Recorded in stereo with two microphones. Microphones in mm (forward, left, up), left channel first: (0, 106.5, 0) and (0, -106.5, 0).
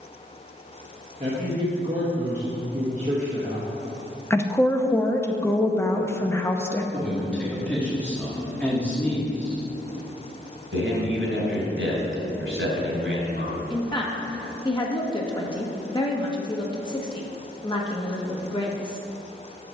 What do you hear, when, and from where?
1.2 s a man speaking: 40° right (ahead or behind), 1.2 m
4.3 s a woman speaking: 15° left (ahead or behind), 0.7 m
6.9 s a man speaking: 5° left (ahead or behind), 1.5 m
10.7 s a man speaking: 80° right, 2.5 m
13.7 s a woman speaking: 25° left (ahead or behind), 1.0 m